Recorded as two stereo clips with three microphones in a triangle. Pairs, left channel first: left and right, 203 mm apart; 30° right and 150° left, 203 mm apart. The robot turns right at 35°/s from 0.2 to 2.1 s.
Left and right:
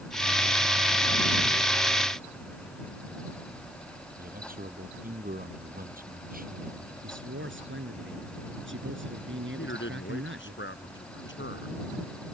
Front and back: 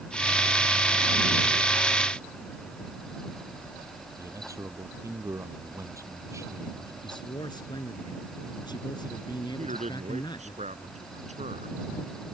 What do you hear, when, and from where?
4.2 s a man speaking: 135° right
7.0 s a man speaking: 100° right
9.6 s a man speaking: 95° left